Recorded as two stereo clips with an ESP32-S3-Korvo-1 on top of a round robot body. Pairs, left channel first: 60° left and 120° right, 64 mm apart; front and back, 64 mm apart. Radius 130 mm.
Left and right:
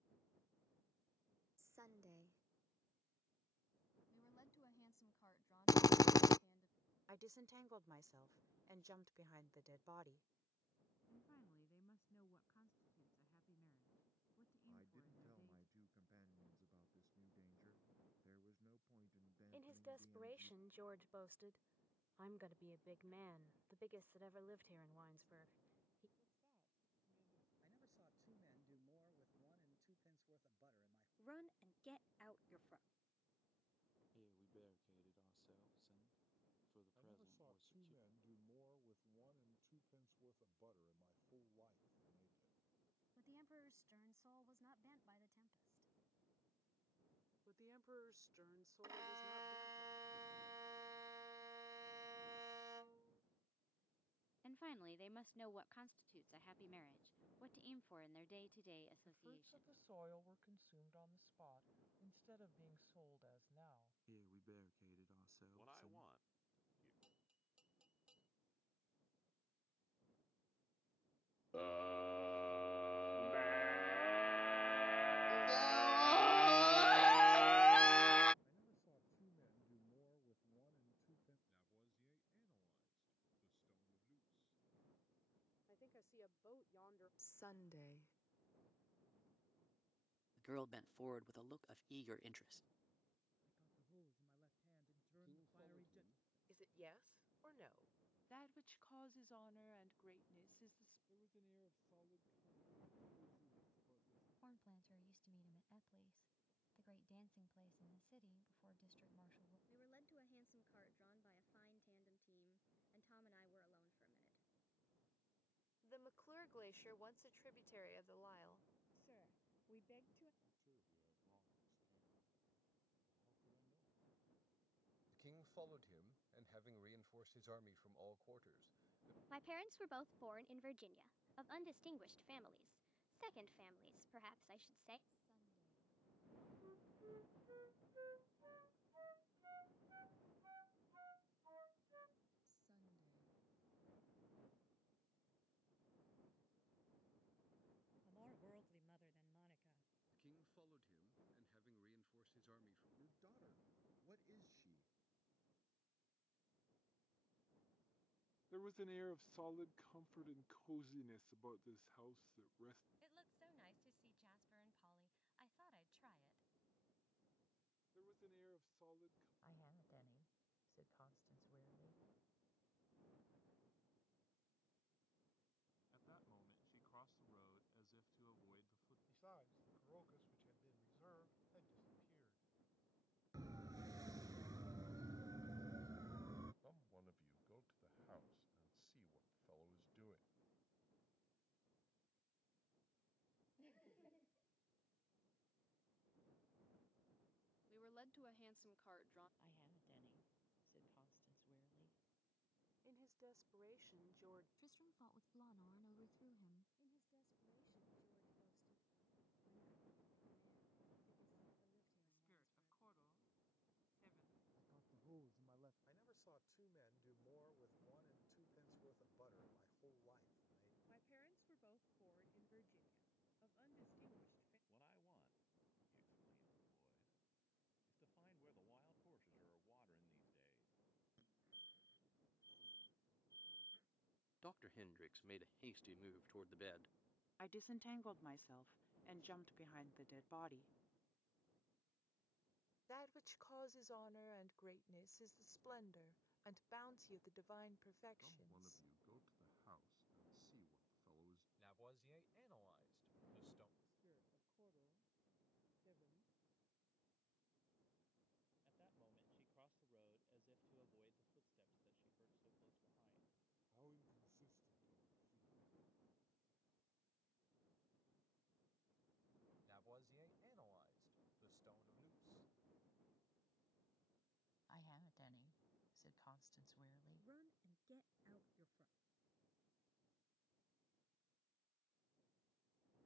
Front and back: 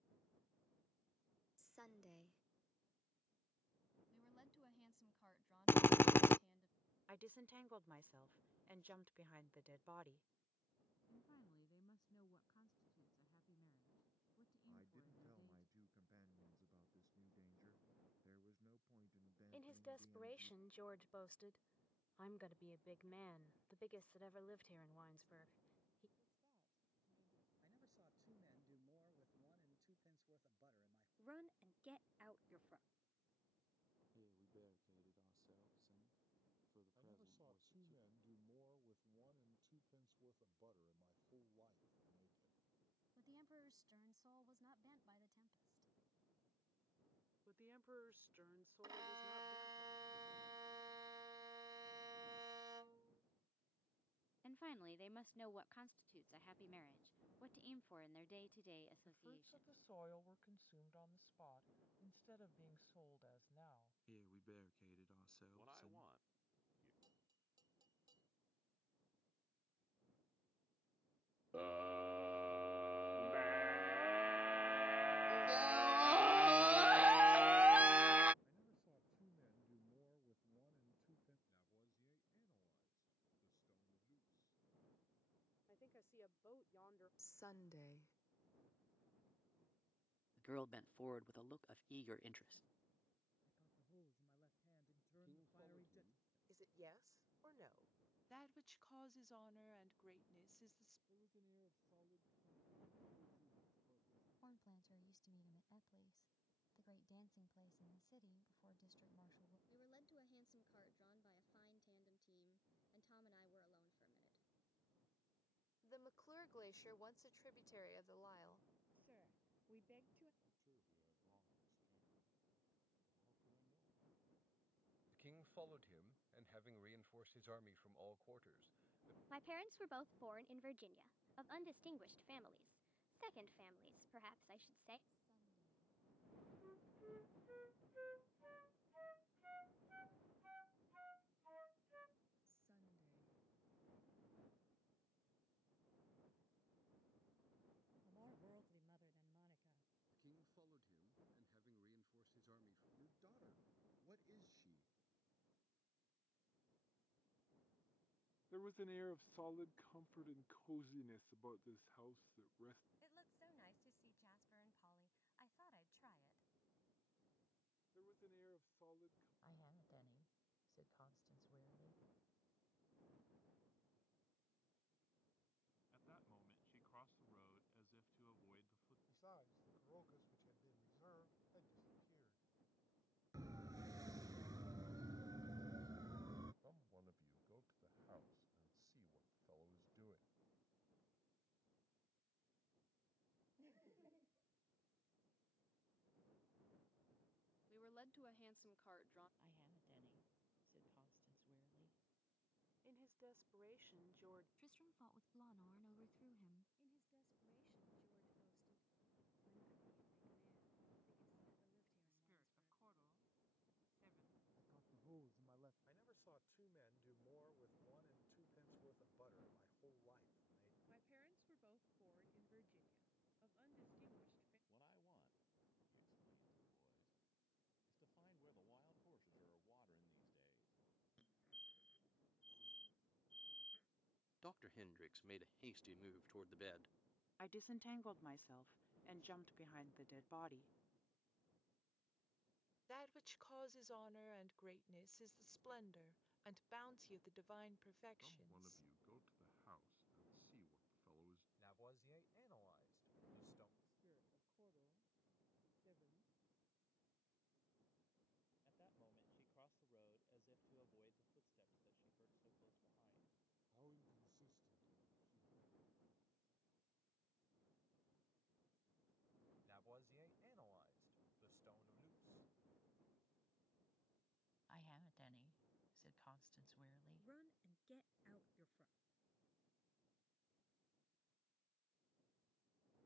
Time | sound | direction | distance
1.6 | a woman speaking | 95° right | ?
4.1 | a woman speaking | 95° left | ?
5.7 | a drill | 50° left | ?
7.1 | a woman speaking | 120° right | ?
11.1 | a woman speaking | 5° left | ?
14.7 | a man speaking | 150° right | ?
19.5 | a woman speaking | 65° right | ?
26.2 | a woman speaking | 170° right | ?
27.6 | a man speaking | 155° right | ?
31.2 | a woman speaking | 125° left | ?
34.1 | a man speaking | 150° left | ?
37.0 | a man speaking | 165° right | ?
43.2 | a woman speaking | 165° right | ?
47.5 | a woman speaking | 130° right | ?
48.8 | a violin | 155° right | ?
54.4 | a woman speaking | 30° left | ?
59.0 | a woman speaking | 60° right | ?
64.1 | a man speaking | 80° right | ?
65.5 | a man speaking | 140° left | ?
67.0 | a bell | 165° left | ?
71.5 | a scream | 125° left | ?
78.4 | a man speaking | 100° left | ?
81.5 | a man speaking | 30° right | ?
85.7 | a woman speaking | 35° left | ?
87.2 | a woman speaking | 25° left | ?
90.4 | a man speaking | 30° right | ?
93.5 | a man speaking | 45° right | ?
95.1 | a man speaking | 120° right | ?
96.5 | a woman speaking | 170° left | ?
98.3 | a woman speaking | 85° left | ?
101.1 | a man speaking | 145° left | ?
104.4 | a woman speaking | 15° right | ?
109.7 | a woman speaking | straight ahead | ?
115.8 | a woman speaking | 10° left | ?
119.0 | a woman speaking | 115° left | ?
120.4 | a man speaking | 145° right | ?
125.1 | a man speaking | 120° right | ?
129.3 | a woman speaking | 170° right | ?
135.1 | a woman speaking | 165° left | ?
136.6 | a flute | 105° right | ?
142.5 | a woman speaking | 130° right | ?
148.1 | a man speaking | 155° left | ?
150.1 | a man speaking | 160° left | ?
153.0 | a man speaking | 155° right | ?
158.5 | a man speaking | straight ahead | ?
163.0 | a woman speaking | 45° right | ?
167.9 | a man speaking | 40° right | ?
169.4 | a woman speaking | 15° left | ?
175.9 | a man speaking | 65° left | ?
179.1 | a man speaking | 10° right | ?
183.3 | a siren | 150° right | ?
186.6 | a man speaking | 155° left | ?
193.6 | laughter | 130° left | ?
197.7 | a woman speaking | 25° left | ?
199.4 | a woman speaking | 120° left | ?
202.8 | a woman speaking | 135° right | ?
204.6 | a woman speaking | 75° left | ?
206.8 | a woman speaking | 85° left | ?
212.1 | a woman speaking | 120° left | ?
214.6 | a man speaking | 135° right | ?
215.9 | a man speaking | 50° left | ?
220.9 | a woman speaking | 110° left | ?
224.7 | a man speaking | straight ahead | ?
231.2 | a fire alarm | 80° right | ?
234.4 | a man speaking | 55° left | ?
237.4 | a woman speaking | 30° left | ?
242.9 | a woman speaking | 85° left | ?
248.2 | a man speaking | 115° right | ?
251.6 | a man speaking | 30° right | ?
253.8 | a woman speaking | 150° right | ?
258.6 | a man speaking | 50° right | ?
263.7 | a man speaking | 170° right | ?
269.6 | a man speaking | 135° right | ?
274.7 | a woman speaking | 75° left | ?
277.2 | a woman speaking | 90° right | ?